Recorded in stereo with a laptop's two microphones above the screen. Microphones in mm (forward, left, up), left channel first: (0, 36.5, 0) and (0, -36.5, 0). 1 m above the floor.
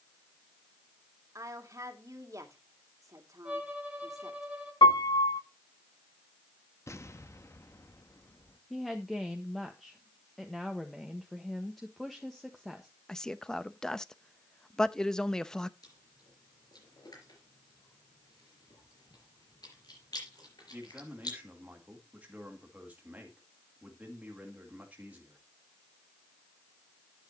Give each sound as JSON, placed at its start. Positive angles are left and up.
{"t": 1.4, "sound": "a woman speaking", "side_deg": -50, "distance_m": 2.0}
{"t": 3.5, "sound": "a violin", "side_deg": -15, "distance_m": 1.6}
{"t": 4.8, "sound": "a piano", "side_deg": 75, "distance_m": 0.8}
{"t": 6.9, "sound": "an explosion", "side_deg": 40, "distance_m": 0.8}
{"t": 8.7, "sound": "a woman speaking", "side_deg": 0, "distance_m": 1.1}
{"t": 13.1, "sound": "a man speaking", "side_deg": 5, "distance_m": 0.7}
{"t": 15.8, "sound": "chewing", "side_deg": 70, "distance_m": 4.0}
{"t": 20.7, "sound": "a man speaking", "side_deg": -20, "distance_m": 2.0}